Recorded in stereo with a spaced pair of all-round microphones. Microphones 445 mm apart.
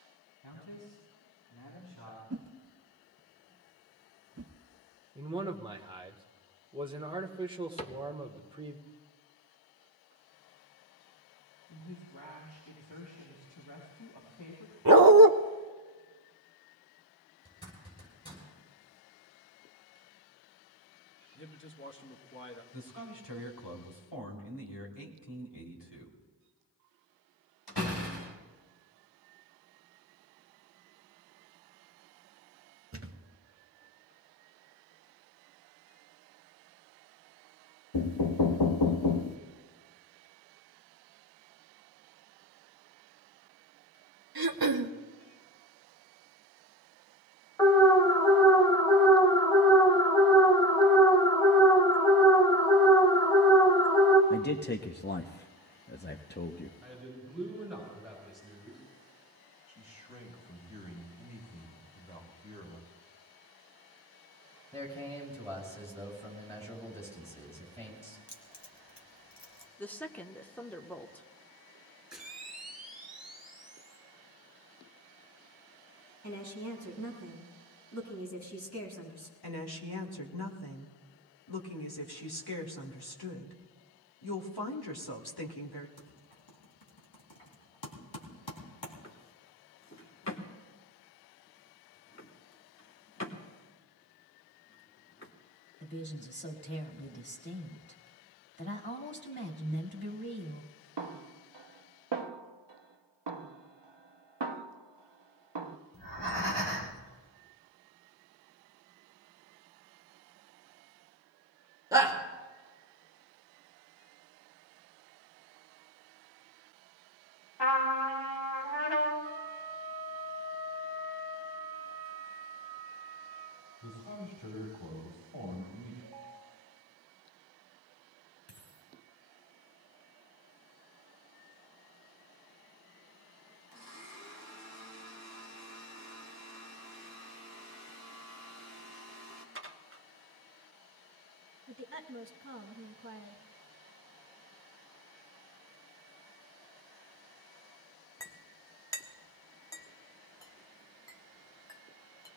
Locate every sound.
0.4 s a man speaking: 85° left, 6.5 m; by 2.2 s 75° left (ahead or behind), 7 m
2.3 s a whoosh: 35° right (ahead or behind), 0.6 m
5.2 s a man speaking: 10° right (ahead or behind), 1.1 m
7.8 s a cupboard door: 15° left (ahead or behind), 0.9 m
11.7 s a woman speaking: 75° left (ahead or behind), 4.5 m
14.8 s a dog barking: 50° right (ahead or behind), 0.8 m
17.4 s a zipper: 10° left (ahead or behind), 8 m
21.4 s a man speaking: 25° left (ahead or behind), 1.4 m
22.7 s a man speaking: 70° left (ahead or behind), 3 m
27.7 s a door slam: 65° left (ahead or behind), 5 m
32.9 s a thud: 30° right (ahead or behind), 0.9 m
37.9 s knocking: 60° left (ahead or behind), 0.7 m
44.4 s throat clearing: 55° right (ahead or behind), 0.7 m
47.6 s an alarm: 10° left (ahead or behind), 1.7 m
54.3 s a man speaking: 25° left (ahead or behind), 0.6 m
56.8 s a man speaking: centre (ahead or behind), 5 m
59.7 s a man speaking: 15° left (ahead or behind), 4 m
64.7 s a man speaking: 5° left (ahead or behind), 7 m
68.3 s keys jangling: 60° left (ahead or behind), 1.4 m
69.8 s a woman speaking: 5° left (ahead or behind), 0.8 m
72.1 s a camera shutter: centre (ahead or behind), 6.5 m
76.2 s a woman speaking: 35° left (ahead or behind), 5.5 m
79.4 s a woman speaking: 55° left (ahead or behind), 1.8 m
86.0 s typing on a keyboard: 80° left, 3 m
89.0 s a drawer: 35° left (ahead or behind), 1.8 m
95.8 s a woman speaking: 25° left (ahead or behind), 2 m
101.0 s a snare drum: 65° right (ahead or behind), 0.8 m
105.9 s breathing: 75° left (ahead or behind), 5.5 m
111.9 s a shout: 5° right (ahead or behind), 1.9 m
117.6 s a trumpet: 65° left (ahead or behind), 3.5 m
119.2 s a flute: 65° left (ahead or behind), 8.5 m
123.8 s a man speaking: 70° left (ahead or behind), 4.5 m
126.0 s a ringtone: 70° left (ahead or behind), 8.5 m
128.5 s a dropped coin: 70° left (ahead or behind), 9 m
133.7 s a blender: 40° left (ahead or behind), 2.5 m
139.6 s dishes clattering: 30° right (ahead or behind), 0.9 m
141.7 s a woman speaking: 25° right (ahead or behind), 0.9 m
148.2 s a clink: 5° left (ahead or behind), 0.9 m